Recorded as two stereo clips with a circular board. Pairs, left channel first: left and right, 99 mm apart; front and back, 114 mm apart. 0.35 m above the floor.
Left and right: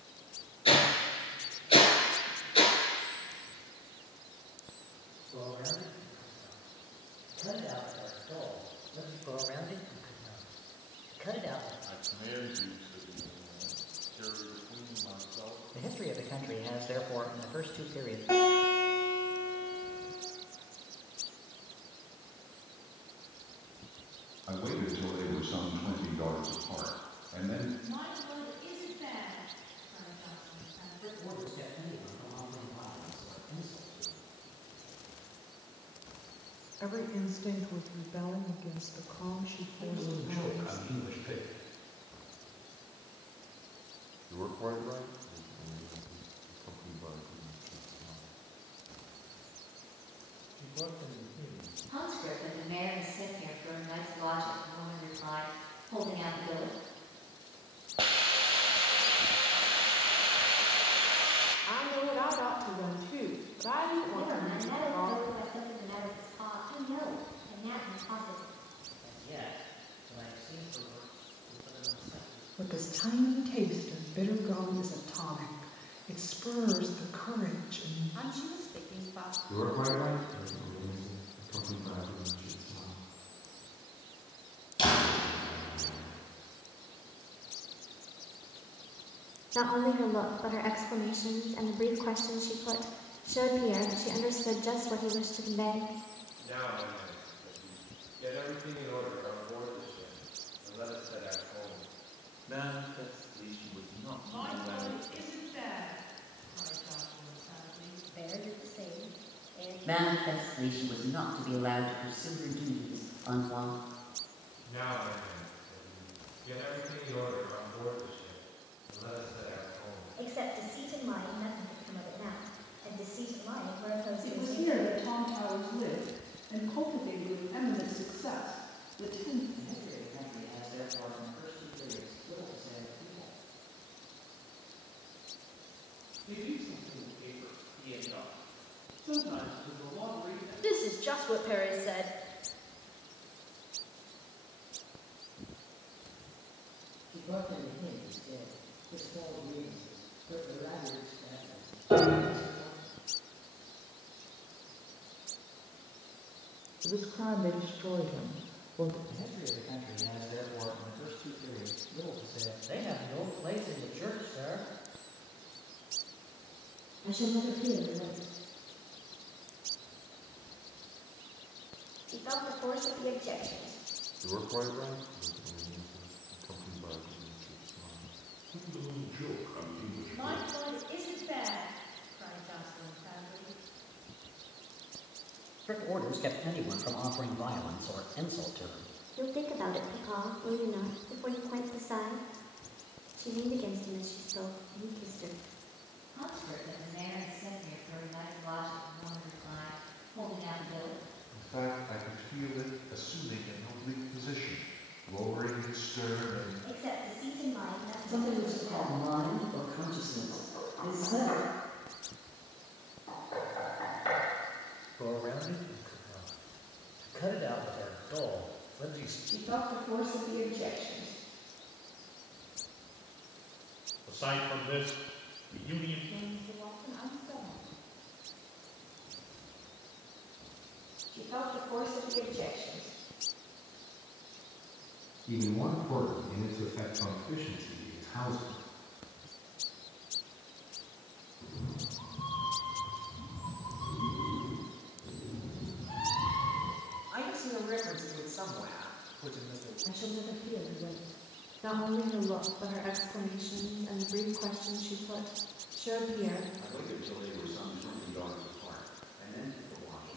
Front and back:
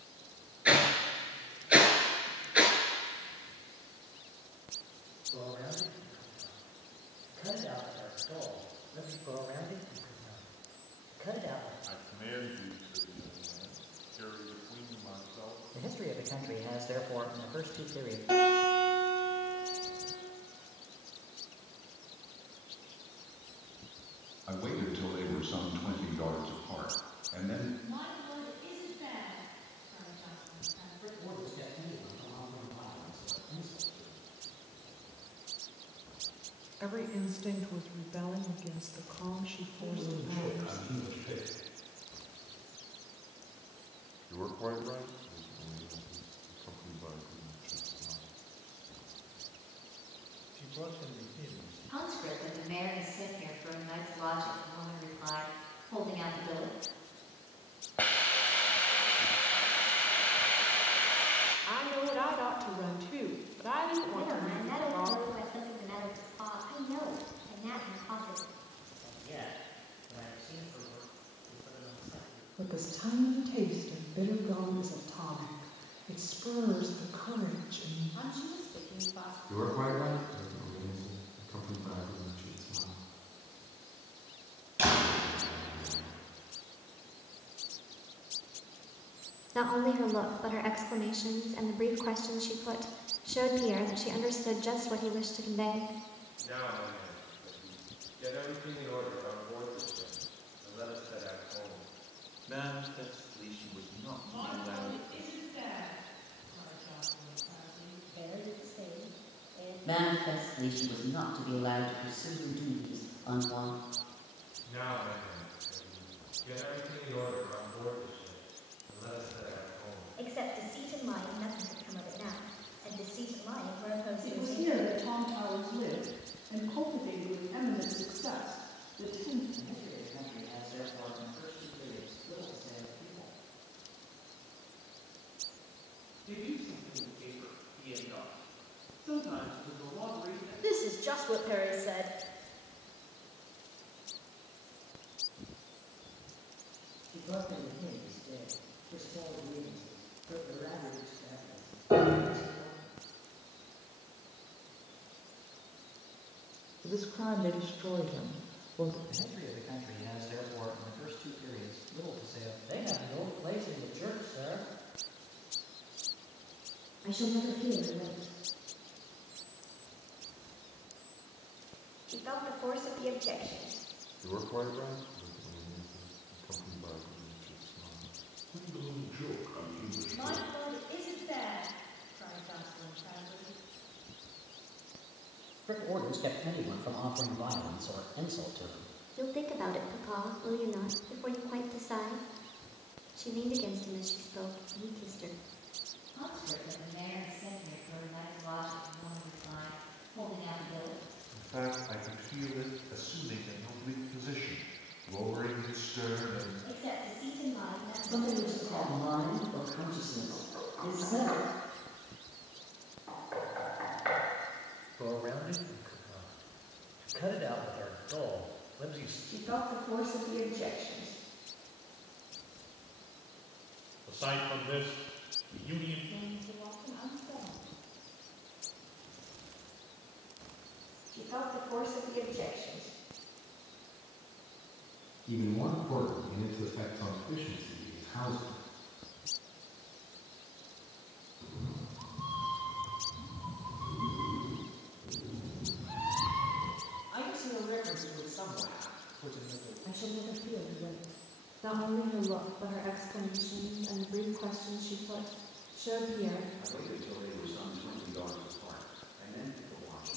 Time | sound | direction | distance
0.7 | a whoosh | 100° left | 1.1 m
5.3 | a man speaking | 110° right | 4.5 m
9.2 | a man speaking | 175° right | 1.1 m
11.8 | a man speaking | 70° right | 1.6 m
15.7 | a man speaking | 150° left | 0.9 m
18.3 | a guitar | 140° left | 3 m
24.5 | a man speaking | 100° right | 1.9 m
27.8 | a woman speaking | 130° right | 3 m
31.0 | a man speaking | 50° left | 3.5 m
36.8 | a woman speaking | 100° left | 0.9 m
39.8 | a man speaking | 150° right | 1.9 m
44.3 | a man speaking | 85° right | 0.9 m
50.6 | a man speaking | 85° left | 1.4 m
51.9 | a woman speaking | 95° right | 3.5 m
58.0 | a hiss | 75° right | 0.7 m
61.7 | a woman speaking | 90° left | 1.1 m
64.1 | a woman speaking | 100° right | 2.5 m
69.0 | a man speaking | 70° right | 2 m
72.6 | a woman speaking | 165° left | 1.4 m
78.2 | a woman speaking | 5° right | 1.3 m
79.5 | a man speaking | 85° left | 3.5 m
84.8 | a door slam | 115° left | 1.7 m
89.5 | a woman speaking | 85° left | 0.9 m
96.4 | a man speaking | 110° right | 4.5 m
102.5 | a woman speaking | 100° right | 1.3 m
104.2 | a woman speaking | 175° right | 2.5 m
108.1 | a woman speaking | 165° left | 1.4 m
109.8 | a woman speaking | 25° right | 1.8 m
114.7 | a man speaking | 55° left | 4.5 m
120.2 | a woman speaking | 80° right | 1.4 m
124.2 | a woman speaking | 125° left | 2.5 m
129.6 | a man speaking | 65° right | 4.5 m
136.3 | a woman speaking | 100° right | 4 m
140.6 | a woman speaking | 145° left | 0.9 m
147.1 | a man speaking | 115° right | 4 m
151.9 | a piano | 120° right | 3 m
156.8 | a woman speaking | 95° right | 0.8 m
159.1 | a man speaking | 100° left | 2 m
162.7 | a man speaking | 145° right | 1.9 m
167.0 | a woman speaking | 90° right | 4 m
172.1 | a woman speaking | 105° left | 1.6 m
174.2 | a man speaking | 15° right | 0.9 m
178.5 | a man speaking | 115° right | 3.5 m
180.1 | a woman speaking | 50° right | 2 m
185.7 | a man speaking | 155° left | 1.1 m
189.2 | a woman speaking | 100° right | 1.1 m
196.1 | a woman speaking | 50° right | 4 m
201.3 | a man speaking | 120° left | 2.5 m
206.6 | a woman speaking | 25° right | 2.5 m
208.1 | a man speaking | 85° right | 4 m
210.3 | knocking | 100° left | 3.5 m
215.0 | a man speaking | 110° left | 1.3 m
219.3 | a woman speaking | 115° right | 3.5 m
224.1 | a man speaking | 130° left | 1.3 m
226.1 | a woman speaking | 5° left | 1.1 m
231.1 | a woman speaking | 120° right | 3.5 m
235.3 | a man speaking | 35° left | 3.5 m
241.4 | a cat meowing | 110° left | 1.1 m
247.1 | a man speaking | 30° right | 1.7 m
249.8 | a woman speaking | 55° left | 1.2 m
251.6 | a woman speaking | 160° right | 1.0 m
256.6 | a man speaking | 130° left | 4 m